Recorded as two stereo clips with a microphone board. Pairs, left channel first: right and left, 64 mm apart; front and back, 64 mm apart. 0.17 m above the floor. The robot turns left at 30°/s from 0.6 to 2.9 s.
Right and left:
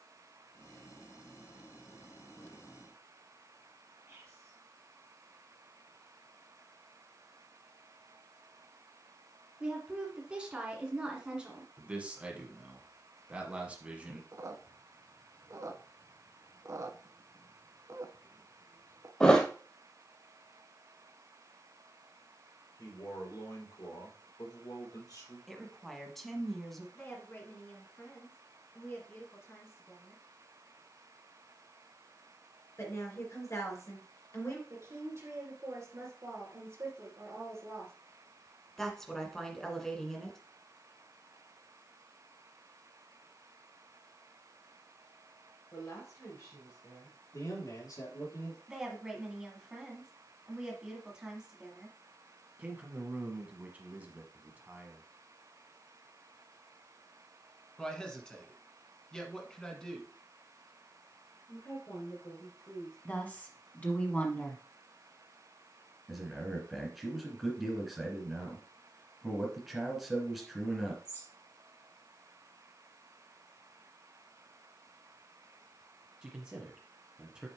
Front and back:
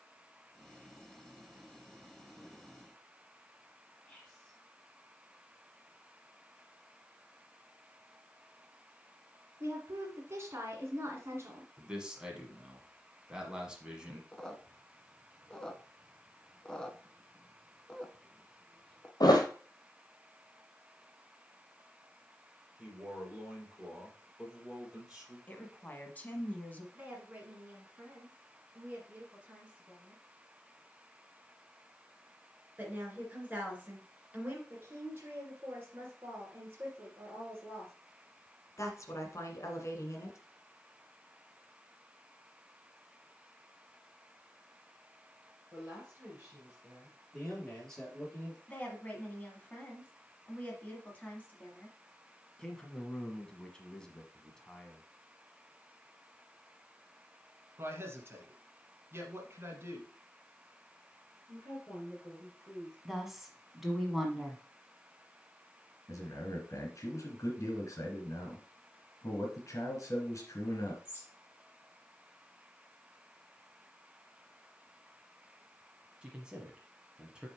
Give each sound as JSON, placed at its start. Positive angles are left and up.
{"t": 4.0, "sound": "whispering", "azimuth_deg": 75, "distance_m": 1.9}
{"t": 9.6, "sound": "a woman speaking", "azimuth_deg": 160, "distance_m": 2.0}
{"t": 11.8, "sound": "a man speaking", "azimuth_deg": 125, "distance_m": 1.3}
{"t": 14.3, "sound": "a squeak", "azimuth_deg": 75, "distance_m": 0.6}
{"t": 19.2, "sound": "a thud", "azimuth_deg": -15, "distance_m": 1.3}
{"t": 22.8, "sound": "a man speaking", "azimuth_deg": -95, "distance_m": 4.0}
{"t": 25.5, "sound": "a woman speaking", "azimuth_deg": -10, "distance_m": 1.1}
{"t": 26.9, "sound": "a woman speaking", "azimuth_deg": -120, "distance_m": 1.9}
{"t": 32.8, "sound": "a woman speaking", "azimuth_deg": -120, "distance_m": 3.0}
{"t": 34.7, "sound": "a woman speaking", "azimuth_deg": 130, "distance_m": 3.0}
{"t": 38.8, "sound": "a woman speaking", "azimuth_deg": -10, "distance_m": 1.5}
{"t": 45.7, "sound": "a woman speaking", "azimuth_deg": -120, "distance_m": 3.0}
{"t": 47.3, "sound": "a man speaking", "azimuth_deg": -80, "distance_m": 3.5}
{"t": 48.7, "sound": "a woman speaking", "azimuth_deg": 25, "distance_m": 1.6}
{"t": 52.6, "sound": "a man speaking", "azimuth_deg": 65, "distance_m": 1.1}
{"t": 57.8, "sound": "a man speaking", "azimuth_deg": -165, "distance_m": 1.5}
{"t": 61.5, "sound": "a woman speaking", "azimuth_deg": -60, "distance_m": 2.5}
{"t": 63.0, "sound": "a woman speaking", "azimuth_deg": -105, "distance_m": 1.2}
{"t": 66.1, "sound": "a man speaking", "azimuth_deg": 0, "distance_m": 1.8}
{"t": 71.0, "sound": "a bird", "azimuth_deg": -50, "distance_m": 1.9}
{"t": 76.2, "sound": "a man speaking", "azimuth_deg": 140, "distance_m": 1.1}